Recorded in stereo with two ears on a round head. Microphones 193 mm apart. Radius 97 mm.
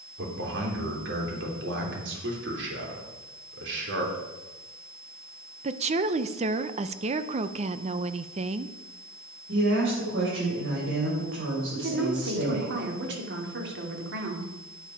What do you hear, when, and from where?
0.2 s a man speaking: 55° right (ahead or behind), 3 m
5.6 s a woman speaking: 30° right (ahead or behind), 0.6 m
9.5 s a woman speaking: 65° right (ahead or behind), 4 m
11.8 s a woman speaking: 55° right (ahead or behind), 2.5 m